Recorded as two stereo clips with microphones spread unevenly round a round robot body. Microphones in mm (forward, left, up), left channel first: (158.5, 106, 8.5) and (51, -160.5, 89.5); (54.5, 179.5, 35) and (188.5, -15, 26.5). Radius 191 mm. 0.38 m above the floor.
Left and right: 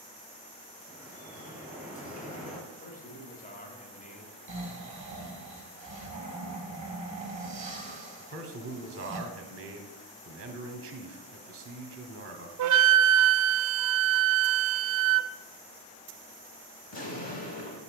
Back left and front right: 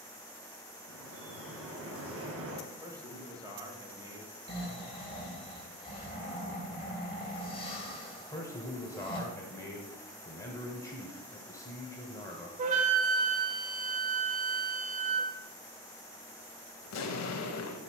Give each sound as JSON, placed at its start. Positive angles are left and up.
{"t": 0.9, "sound": "dripping", "azimuth_deg": -25, "distance_m": 3.5}
{"t": 2.7, "sound": "a man speaking", "azimuth_deg": 20, "distance_m": 2.0}
{"t": 4.5, "sound": "snoring", "azimuth_deg": 175, "distance_m": 1.6}
{"t": 8.2, "sound": "a man speaking", "azimuth_deg": -160, "distance_m": 1.0}
{"t": 12.6, "sound": "a flute", "azimuth_deg": -100, "distance_m": 0.5}
{"t": 16.9, "sound": "an explosion", "azimuth_deg": 130, "distance_m": 0.9}